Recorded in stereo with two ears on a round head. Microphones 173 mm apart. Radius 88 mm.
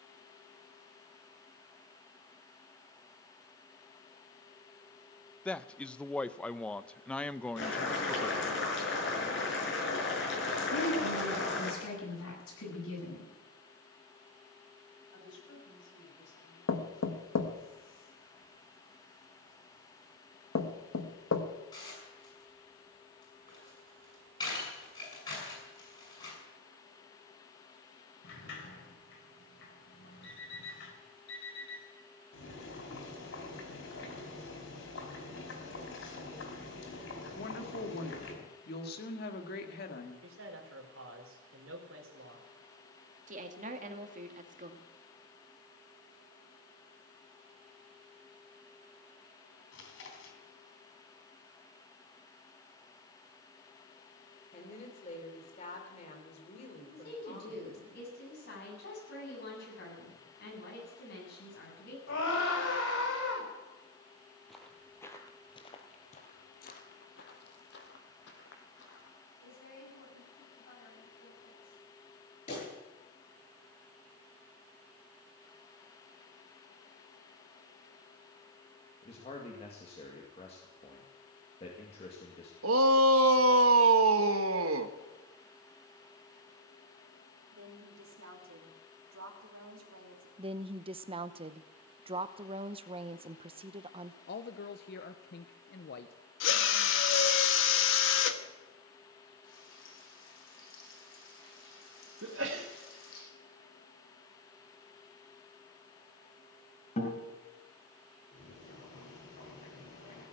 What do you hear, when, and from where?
5.5 s a man speaking: 5° left (ahead or behind), 0.5 m
7.6 s boiling: 60° left (ahead or behind), 6.5 m
10.7 s a woman speaking: 75° left (ahead or behind), 9 m
15.1 s a woman speaking: 65° left (ahead or behind), 7.5 m
16.7 s knocking: 70° left (ahead or behind), 1.3 m
21.7 s dishes clattering: 25° left (ahead or behind), 7 m
28.2 s a sliding door: 75° left (ahead or behind), 4 m
30.2 s an alarm clock: 65° left (ahead or behind), 7.5 m
32.3 s boiling: 75° left (ahead or behind), 5 m
37.3 s a woman speaking: 50° left (ahead or behind), 1.9 m
40.2 s a man speaking: 70° right (ahead or behind), 4 m
43.3 s a woman speaking: 45° right (ahead or behind), 1.8 m
49.7 s chewing: 70° left (ahead or behind), 3.5 m
54.5 s a woman speaking: 35° left (ahead or behind), 3.5 m
56.9 s a woman speaking: 50° left (ahead or behind), 8.5 m
62.1 s a scream: 75° left (ahead or behind), 5.5 m
64.5 s footsteps: centre (ahead or behind), 1.7 m; by 69.2 s 65° left (ahead or behind), 3 m
69.4 s a woman speaking: 45° left (ahead or behind), 9 m
72.5 s a pop: 35° left (ahead or behind), 9 m
79.0 s a man speaking: 30° left (ahead or behind), 2.0 m
82.6 s a shout: 85° right, 1.3 m
87.5 s a woman speaking: 75° right (ahead or behind), 3 m
90.4 s a woman speaking: 30° right (ahead or behind), 0.8 m
94.3 s a man speaking: 55° left (ahead or behind), 0.8 m
96.4 s a drill: 75° left (ahead or behind), 1.3 m
99.4 s frying: 70° left (ahead or behind), 9.5 m
102.2 s a sneeze: 65° right (ahead or behind), 1.6 m
107.0 s a guitar: 40° left (ahead or behind), 4 m
108.3 s boiling: 35° left (ahead or behind), 9.5 m